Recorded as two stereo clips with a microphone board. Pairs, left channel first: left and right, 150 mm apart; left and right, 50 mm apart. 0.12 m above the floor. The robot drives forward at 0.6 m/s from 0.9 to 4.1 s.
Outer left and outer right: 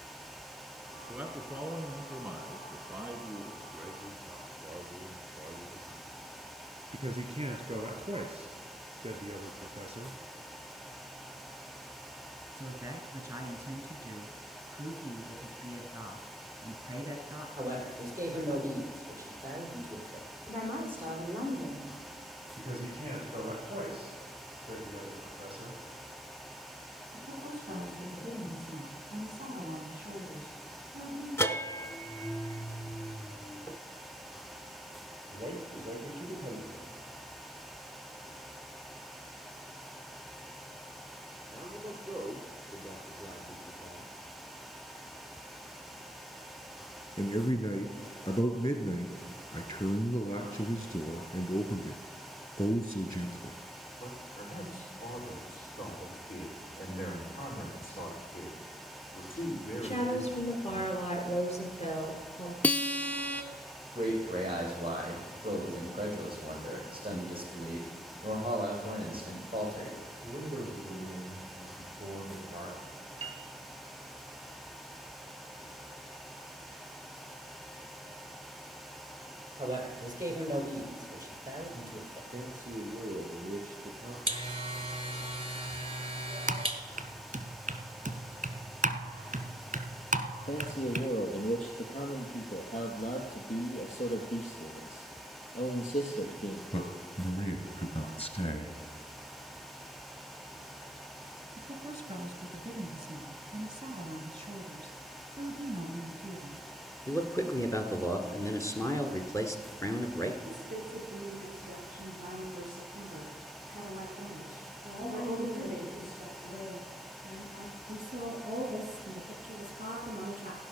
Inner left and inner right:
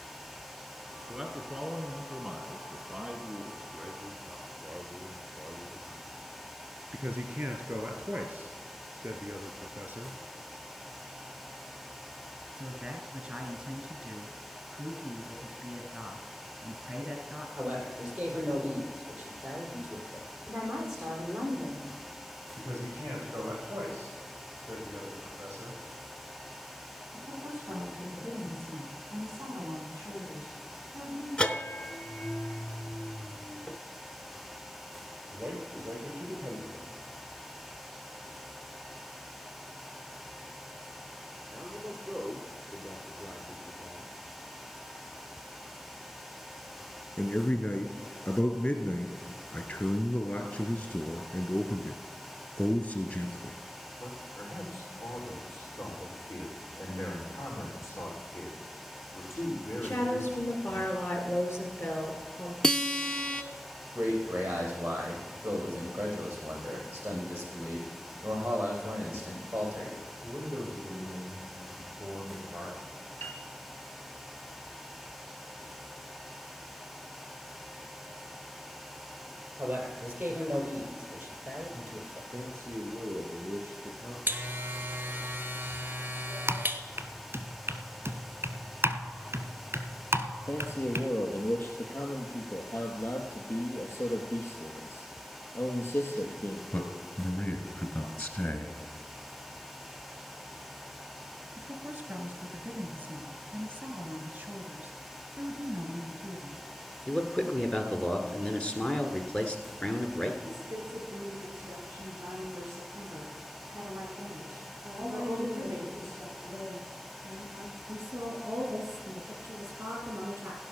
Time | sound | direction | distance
1.1 | a man speaking | 10° right (ahead or behind) | 1.3 m
6.9 | a man speaking | 40° right (ahead or behind) | 1.9 m
12.6 | a man speaking | 20° right (ahead or behind) | 1.3 m
17.6 | a man speaking | 20° right (ahead or behind) | 4 m
20.5 | a woman speaking | 15° right (ahead or behind) | 5 m
22.6 | a man speaking | 35° right (ahead or behind) | 4 m
27.1 | a woman speaking | 45° right (ahead or behind) | 8 m
31.4 | a bell | 15° left (ahead or behind) | 0.6 m
35.3 | a man speaking | 30° right (ahead or behind) | 2.5 m
41.5 | a man speaking | centre (ahead or behind) | 1.7 m
47.2 | a man speaking | 40° left (ahead or behind) | 1.7 m
54.0 | a man speaking | 65° left (ahead or behind) | 5.5 m
59.8 | a woman speaking | 45° left (ahead or behind) | 2 m
62.6 | a guitar | 10° left (ahead or behind) | 0.7 m
64.0 | a man speaking | 35° right (ahead or behind) | 4.5 m
70.2 | a man speaking | 25° right (ahead or behind) | 5.5 m
73.2 | a piano | 50° left (ahead or behind) | 2 m
79.6 | a man speaking | 25° right (ahead or behind) | 3 m
82.3 | a man speaking | 55° right (ahead or behind) | 3.5 m
84.3 | a buzzer | 35° right (ahead or behind) | 1.0 m
86.5 | typing on a keyboard | 55° right (ahead or behind) | 0.8 m
90.5 | a man speaking | 55° left (ahead or behind) | 4 m
96.7 | a man speaking | 40° left (ahead or behind) | 1.5 m
101.6 | a woman speaking | 30° right (ahead or behind) | 1.6 m
107.1 | a man speaking | 20° left (ahead or behind) | 1.4 m
110.5 | a woman speaking | 55° right (ahead or behind) | 7.5 m
114.8 | a woman speaking | 50° right (ahead or behind) | 7 m
117.9 | a woman speaking | 50° right (ahead or behind) | 4 m